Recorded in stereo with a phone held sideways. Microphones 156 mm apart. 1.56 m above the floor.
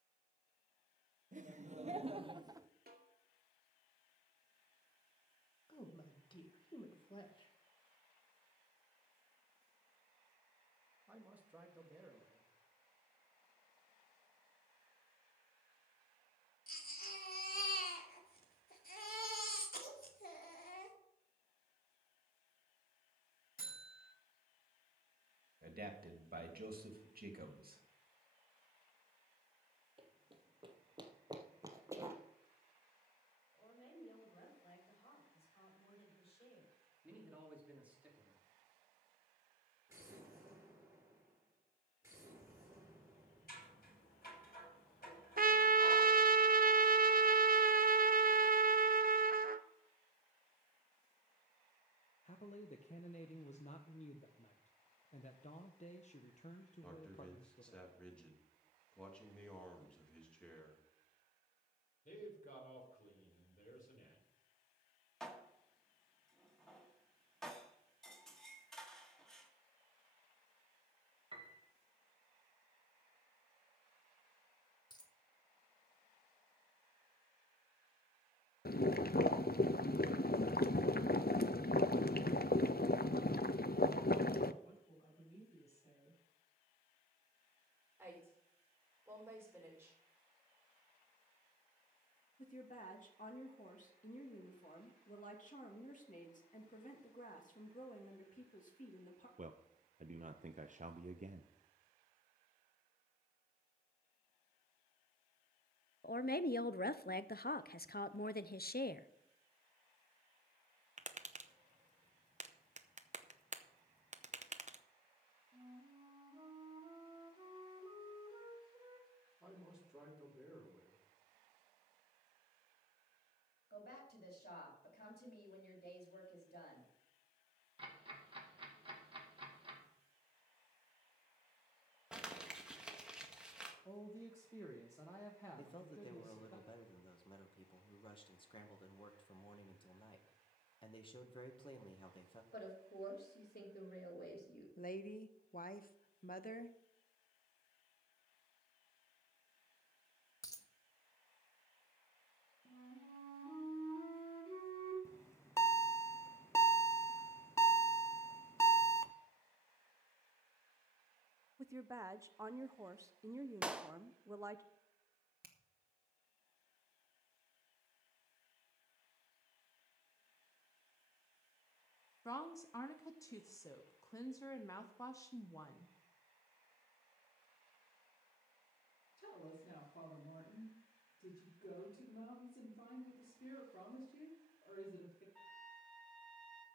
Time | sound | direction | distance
1.3 | laughter | 50° right (ahead or behind) | 1.3 m
2.9 | a snare drum | 70° right (ahead or behind) | 2 m
5.7 | a woman speaking | 30° left (ahead or behind) | 2 m
11.1 | a man speaking | 10° right (ahead or behind) | 2 m
16.7 | a baby crying | 65° left (ahead or behind) | 2.5 m
23.6 | a buzzer | 70° left (ahead or behind) | 7 m
25.6 | a man speaking | 65° right (ahead or behind) | 2 m
30.0 | running footsteps | 35° right (ahead or behind) | 2 m
33.5 | a woman speaking | 40° left (ahead or behind) | 7.5 m
37.0 | a man speaking | 10° right (ahead or behind) | 3.5 m
39.9 | an explosion | 20° right (ahead or behind) | 6 m
43.5 | scissors | 70° left (ahead or behind) | 7.5 m
45.4 | a trumpet | 65° right (ahead or behind) | 0.6 m
52.2 | a man speaking | 45° left (ahead or behind) | 0.8 m
56.8 | a man speaking | 5° left (ahead or behind) | 2.5 m
62.0 | a man speaking | 60° left (ahead or behind) | 5 m
65.2 | dishes clattering | 5° left (ahead or behind) | 1.9 m
71.3 | a piano | 35° right (ahead or behind) | 2.5 m
74.9 | a dropped coin | 30° left (ahead or behind) | 1.4 m
78.7 | boiling | 70° left (ahead or behind) | 0.5 m
84.6 | a woman speaking | 45° left (ahead or behind) | 8 m
88.0 | a woman speaking | 15° right (ahead or behind) | 5.5 m
92.4 | a woman speaking | 55° left (ahead or behind) | 2.5 m
99.4 | a man speaking | 50° right (ahead or behind) | 0.7 m
106.0 | a woman speaking | 75° left (ahead or behind) | 0.6 m
111.0 | tapping | 45° right (ahead or behind) | 0.8 m
115.5 | a flute | 30° right (ahead or behind) | 2.0 m
119.4 | a man speaking | 5° right (ahead or behind) | 3.5 m
123.7 | a woman speaking | 80° left | 4 m
127.8 | ticking | 35° right (ahead or behind) | 2 m
132.1 | crumpling | 5° right (ahead or behind) | 1.6 m
133.8 | a man speaking | 15° left (ahead or behind) | 1.7 m
135.6 | a man speaking | 30° left (ahead or behind) | 1.8 m
142.5 | a woman speaking | 85° left | 4 m
144.8 | a woman speaking | 60° left (ahead or behind) | 0.9 m
150.4 | a dropped coin | 20° left (ahead or behind) | 0.9 m
152.7 | a flute | 35° left (ahead or behind) | 3 m
155.1 | a bell | 15° left (ahead or behind) | 0.5 m
161.6 | a woman speaking | 20° right (ahead or behind) | 0.7 m
163.6 | a clap | 5° right (ahead or behind) | 0.6 m
165.4 | a finger snap | 65° right (ahead or behind) | 1.4 m
172.2 | a woman speaking | 20° left (ahead or behind) | 0.9 m
179.2 | a woman speaking | 85° left | 3.5 m
185.3 | a trumpet | 5° left (ahead or behind) | 2 m